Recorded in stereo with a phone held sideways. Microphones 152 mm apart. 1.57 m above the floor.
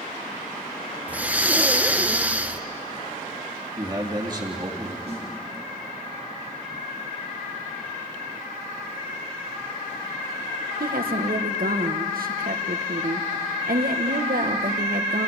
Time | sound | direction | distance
1.1 | breathing | 10° right (ahead or behind) | 0.8 m
3.8 | a man speaking | 30° right (ahead or behind) | 3 m
5.1 | a snare drum | 45° right (ahead or behind) | 5 m
10.8 | a woman speaking | 75° right (ahead or behind) | 1.8 m